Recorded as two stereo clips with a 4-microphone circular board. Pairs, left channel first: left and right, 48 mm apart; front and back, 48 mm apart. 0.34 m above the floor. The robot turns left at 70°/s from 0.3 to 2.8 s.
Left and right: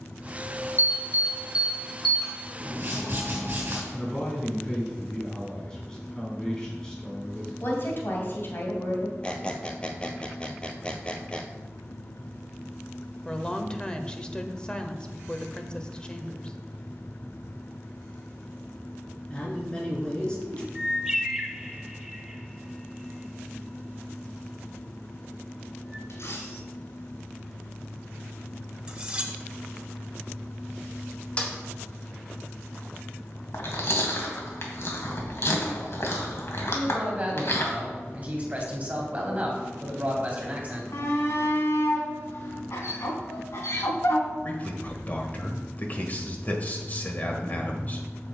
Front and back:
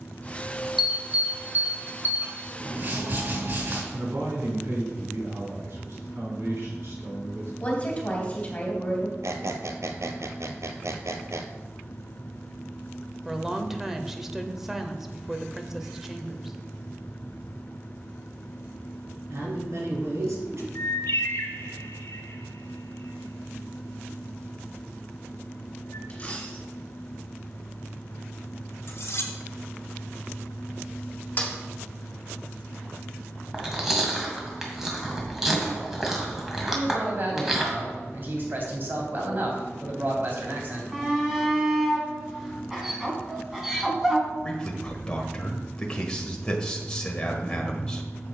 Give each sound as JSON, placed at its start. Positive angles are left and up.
{"t": 0.8, "sound": "an alarm", "azimuth_deg": -95, "distance_m": 2.0}
{"t": 2.6, "sound": "a whoosh", "azimuth_deg": -120, "distance_m": 2.5}
{"t": 3.9, "sound": "a man speaking", "azimuth_deg": 165, "distance_m": 3.5}
{"t": 7.6, "sound": "a woman speaking", "azimuth_deg": 60, "distance_m": 2.5}
{"t": 9.2, "sound": "a squeak", "azimuth_deg": 160, "distance_m": 0.9}
{"t": 13.2, "sound": "a woman speaking", "azimuth_deg": 115, "distance_m": 0.8}
{"t": 19.3, "sound": "a man speaking", "azimuth_deg": 160, "distance_m": 3.5}
{"t": 20.8, "sound": "a bird", "azimuth_deg": -5, "distance_m": 1.5}
{"t": 26.1, "sound": "a dropped coin", "azimuth_deg": 65, "distance_m": 2.5}
{"t": 28.9, "sound": "cutlery clinking", "azimuth_deg": -20, "distance_m": 1.6}
{"t": 31.4, "sound": "a snare drum", "azimuth_deg": 35, "distance_m": 1.8}
{"t": 33.5, "sound": "chewing", "azimuth_deg": 100, "distance_m": 2.0}
{"t": 36.7, "sound": "a man speaking", "azimuth_deg": -145, "distance_m": 2.5}
{"t": 40.9, "sound": "a shout", "azimuth_deg": 100, "distance_m": 2.5}
{"t": 44.4, "sound": "a man speaking", "azimuth_deg": 65, "distance_m": 1.4}